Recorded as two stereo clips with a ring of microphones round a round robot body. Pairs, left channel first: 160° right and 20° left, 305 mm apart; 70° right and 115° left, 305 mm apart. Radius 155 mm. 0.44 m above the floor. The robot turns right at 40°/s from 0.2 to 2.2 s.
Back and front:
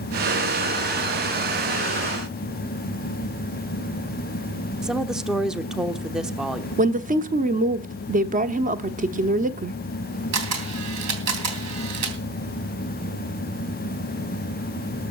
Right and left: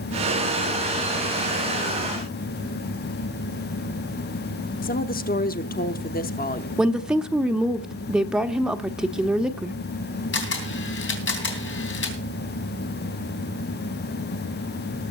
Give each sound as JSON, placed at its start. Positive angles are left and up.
{"t": 4.8, "sound": "a woman speaking", "azimuth_deg": -65, "distance_m": 0.8}
{"t": 6.8, "sound": "a woman speaking", "azimuth_deg": 30, "distance_m": 1.1}
{"t": 10.3, "sound": "a camera shutter", "azimuth_deg": -15, "distance_m": 3.0}